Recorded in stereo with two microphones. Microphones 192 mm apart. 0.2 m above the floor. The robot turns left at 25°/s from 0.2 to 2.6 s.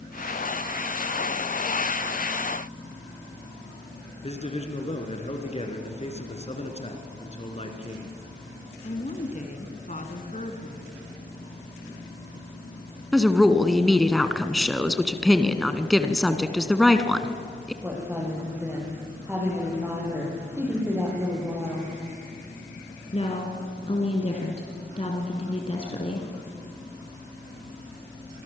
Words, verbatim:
This division alone had held together in the face of the southern attack until night came. And one day, Father heard them. As a rule, the immediate outcome shows which opinion on a given subject is the right one. What Simon said, having a reviver, even for that little while. No, only indifferent. Donald continued desperately.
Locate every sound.
4.2 s a man speaking: 35° left (ahead or behind), 3 m
8.8 s a woman speaking: 40° left (ahead or behind), 2.5 m
13.1 s a woman speaking: centre (ahead or behind), 1.6 m
17.8 s a woman speaking: 10° right (ahead or behind), 8.5 m
23.1 s a woman speaking: 30° left (ahead or behind), 3 m